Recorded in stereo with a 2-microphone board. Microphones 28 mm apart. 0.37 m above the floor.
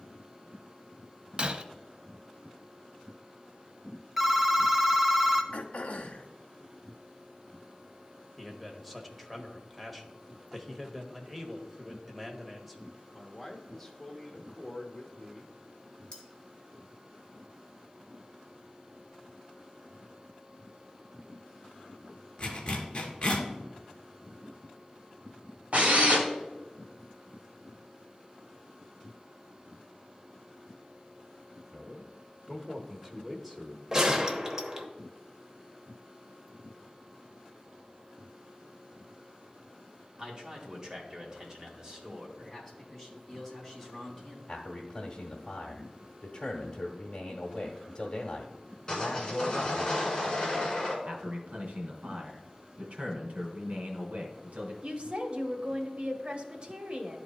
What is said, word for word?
He had been in such a tremor of passion that he had been unable to demand an answer. My wife was fully in accord with me. Don't want them too late, sir. I tried to attract her attention at the store. Perhaps because she feels how she's wronged him. After replenishing the fire, determined to remain awake until daylight, the lad woke up. After replenishing the fire, determined to remain awake until daylight. You said you were going to be a Presbyterian.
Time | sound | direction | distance
1.4 | breaking glass | 40° right (ahead or behind) | 0.6 m
4.2 | a phone ringing | 10° right (ahead or behind) | 0.7 m
5.5 | throat clearing | 70° left (ahead or behind) | 0.6 m
8.4 | a man speaking | centre (ahead or behind) | 1.1 m
13.1 | a man speaking | 10° left (ahead or behind) | 0.9 m
16.1 | cutlery clinking | 30° left (ahead or behind) | 1.6 m
22.4 | a zipper | 40° left (ahead or behind) | 1.4 m
25.7 | a drill | 55° right (ahead or behind) | 2.5 m
31.7 | a man speaking | 5° right (ahead or behind) | 0.8 m
33.9 | a gunshot | 20° right (ahead or behind) | 0.8 m
40.2 | a man speaking | 25° right (ahead or behind) | 1.7 m
42.4 | a man speaking | 10° left (ahead or behind) | 2.5 m
44.5 | a man speaking | 30° left (ahead or behind) | 1.0 m
48.9 | sawing | 25° left (ahead or behind) | 1.9 m
51.0 | a man speaking | 60° right (ahead or behind) | 2.0 m
54.8 | a woman speaking | 45° right (ahead or behind) | 1.2 m